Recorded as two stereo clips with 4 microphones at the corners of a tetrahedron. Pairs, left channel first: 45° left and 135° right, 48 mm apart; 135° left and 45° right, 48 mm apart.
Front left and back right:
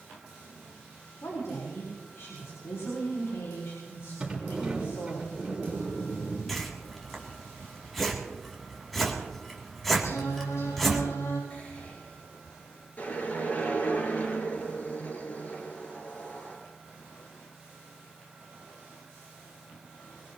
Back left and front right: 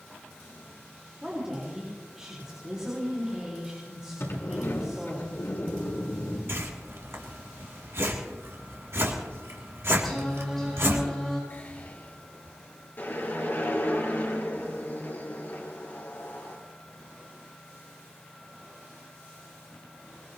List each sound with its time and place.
1.2 s a woman speaking: 35° left, 4.5 m
4.2 s a sliding door: 150° left, 4 m
6.5 s a whoosh: 40° right, 3 m
10.0 s singing: 55° left, 9.5 m
11.5 s whispering: 100° left, 2.5 m
13.0 s a whoosh: 95° left, 3 m